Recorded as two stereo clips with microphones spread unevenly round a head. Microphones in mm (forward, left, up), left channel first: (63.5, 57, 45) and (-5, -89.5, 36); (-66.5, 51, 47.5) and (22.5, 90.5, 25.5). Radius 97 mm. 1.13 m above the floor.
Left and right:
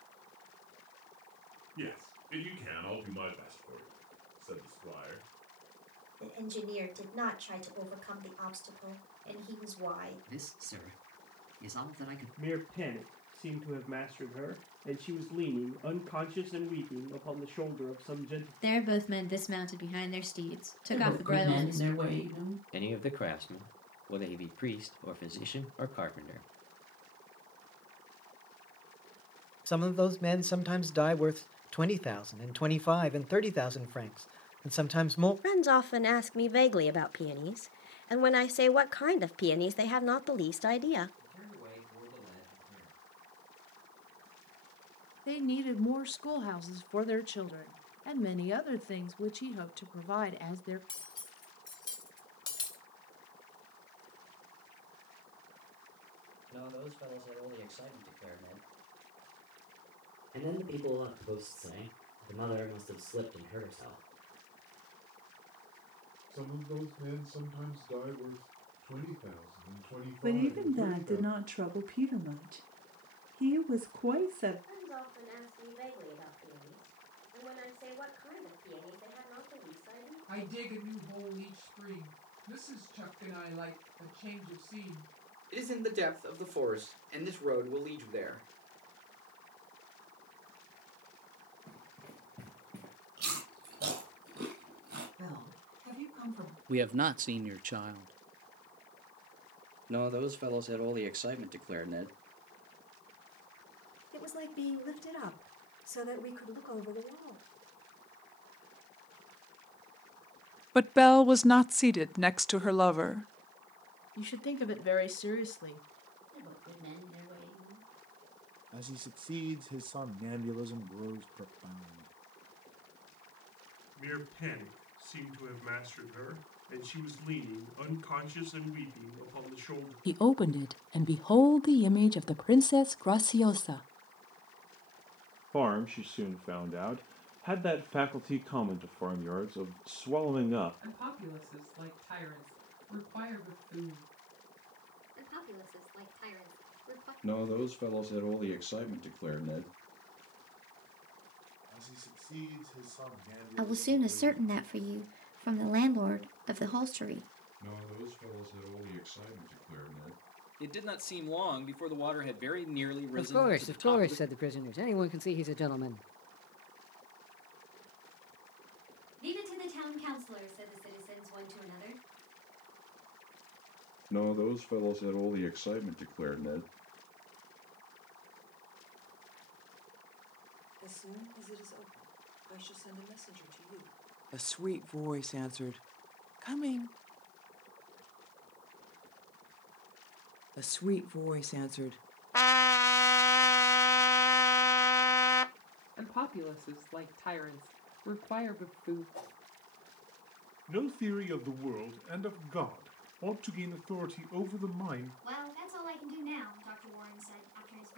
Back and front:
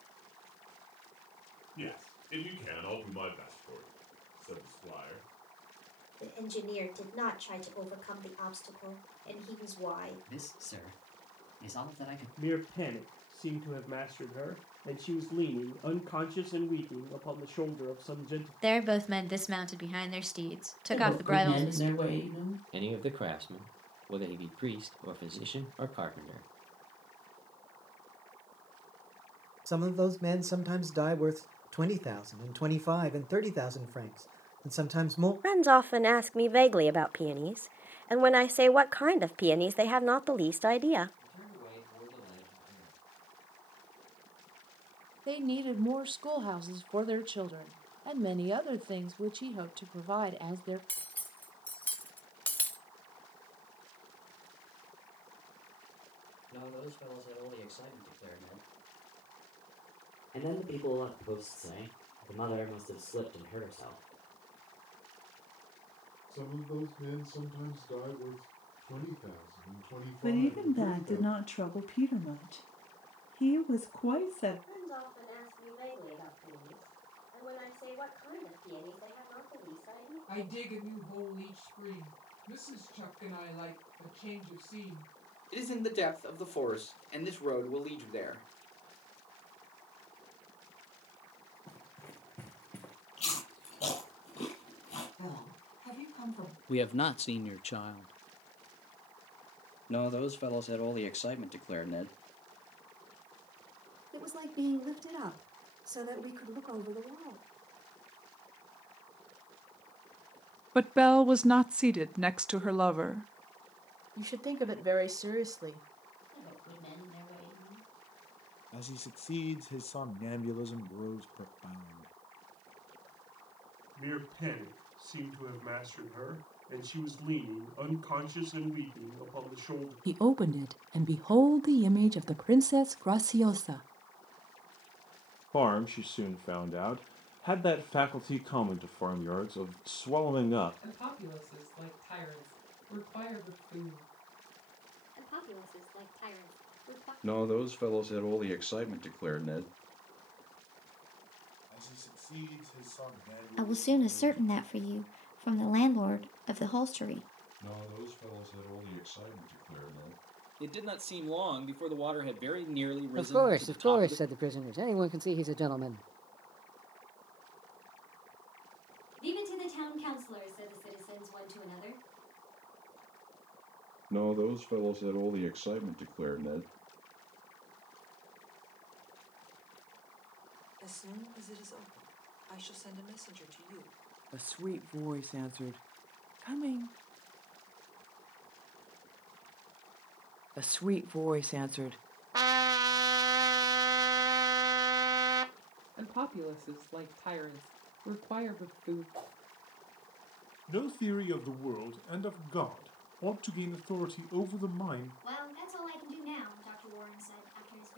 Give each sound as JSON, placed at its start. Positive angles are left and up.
{"t": 1.8, "sound": "a man speaking", "azimuth_deg": -150, "distance_m": 3.0}
{"t": 6.2, "sound": "a woman speaking", "azimuth_deg": -165, "distance_m": 5.5}
{"t": 10.3, "sound": "a man speaking", "azimuth_deg": -150, "distance_m": 3.0}
{"t": 12.4, "sound": "a man speaking", "azimuth_deg": 150, "distance_m": 1.7}
{"t": 18.6, "sound": "a woman speaking", "azimuth_deg": 105, "distance_m": 1.9}
{"t": 20.9, "sound": "a woman speaking", "azimuth_deg": -165, "distance_m": 6.5}
{"t": 22.7, "sound": "a man speaking", "azimuth_deg": 35, "distance_m": 1.2}
{"t": 29.7, "sound": "a man speaking", "azimuth_deg": -20, "distance_m": 1.1}
{"t": 35.4, "sound": "a woman speaking", "azimuth_deg": 90, "distance_m": 0.7}
{"t": 41.2, "sound": "a man speaking", "azimuth_deg": -175, "distance_m": 8.5}
{"t": 45.3, "sound": "a woman speaking", "azimuth_deg": 55, "distance_m": 1.2}
{"t": 50.9, "sound": "cutlery clinking", "azimuth_deg": 135, "distance_m": 1.3}
{"t": 56.5, "sound": "a man speaking", "azimuth_deg": -170, "distance_m": 6.5}
{"t": 60.3, "sound": "a man speaking", "azimuth_deg": -165, "distance_m": 3.5}
{"t": 66.3, "sound": "a man speaking", "azimuth_deg": -175, "distance_m": 6.5}
{"t": 70.2, "sound": "a woman speaking", "azimuth_deg": -155, "distance_m": 1.3}
{"t": 74.7, "sound": "a woman speaking", "azimuth_deg": 160, "distance_m": 6.0}
{"t": 80.3, "sound": "a woman speaking", "azimuth_deg": -170, "distance_m": 9.5}
{"t": 85.5, "sound": "a man speaking", "azimuth_deg": -170, "distance_m": 3.0}
{"t": 91.7, "sound": "running footsteps", "azimuth_deg": 145, "distance_m": 4.0}
{"t": 93.2, "sound": "chewing", "azimuth_deg": -155, "distance_m": 8.5}
{"t": 95.2, "sound": "a woman speaking", "azimuth_deg": -170, "distance_m": 8.5}
{"t": 96.7, "sound": "a man speaking", "azimuth_deg": -140, "distance_m": 0.6}
{"t": 99.9, "sound": "a man speaking", "azimuth_deg": -155, "distance_m": 1.3}
{"t": 104.1, "sound": "a woman speaking", "azimuth_deg": 70, "distance_m": 3.5}
{"t": 110.8, "sound": "a woman speaking", "azimuth_deg": -30, "distance_m": 0.5}
{"t": 114.2, "sound": "a woman speaking", "azimuth_deg": 75, "distance_m": 2.0}
{"t": 116.3, "sound": "a woman speaking", "azimuth_deg": -175, "distance_m": 7.0}
{"t": 118.7, "sound": "a man speaking", "azimuth_deg": -170, "distance_m": 0.7}
{"t": 124.0, "sound": "a man speaking", "azimuth_deg": 70, "distance_m": 5.0}
{"t": 130.1, "sound": "a woman speaking", "azimuth_deg": 5, "distance_m": 0.7}
{"t": 135.5, "sound": "a man speaking", "azimuth_deg": 160, "distance_m": 0.9}
{"t": 140.8, "sound": "a woman speaking", "azimuth_deg": -165, "distance_m": 8.0}
{"t": 145.2, "sound": "a woman speaking", "azimuth_deg": -165, "distance_m": 2.5}
{"t": 147.2, "sound": "a man speaking", "azimuth_deg": 125, "distance_m": 1.5}
{"t": 151.7, "sound": "a man speaking", "azimuth_deg": 175, "distance_m": 6.0}
{"t": 153.6, "sound": "a woman speaking", "azimuth_deg": -155, "distance_m": 1.0}
{"t": 157.6, "sound": "a man speaking", "azimuth_deg": -160, "distance_m": 7.0}
{"t": 160.6, "sound": "a man speaking", "azimuth_deg": 30, "distance_m": 1.7}
{"t": 163.2, "sound": "a man speaking", "azimuth_deg": 60, "distance_m": 0.6}
{"t": 169.2, "sound": "a woman speaking", "azimuth_deg": -170, "distance_m": 7.0}
{"t": 174.1, "sound": "a man speaking", "azimuth_deg": 35, "distance_m": 1.2}
{"t": 180.8, "sound": "a woman speaking", "azimuth_deg": 115, "distance_m": 4.5}
{"t": 184.3, "sound": "a woman speaking", "azimuth_deg": -25, "distance_m": 0.7}
{"t": 190.6, "sound": "a woman speaking", "azimuth_deg": 100, "distance_m": 1.0}
{"t": 192.3, "sound": "a trumpet", "azimuth_deg": -10, "distance_m": 0.7}
{"t": 196.0, "sound": "a woman speaking", "azimuth_deg": 25, "distance_m": 1.3}
{"t": 199.1, "sound": "a whoosh", "azimuth_deg": 55, "distance_m": 4.0}
{"t": 200.7, "sound": "a man speaking", "azimuth_deg": 160, "distance_m": 2.0}
{"t": 205.2, "sound": "a woman speaking", "azimuth_deg": -165, "distance_m": 9.0}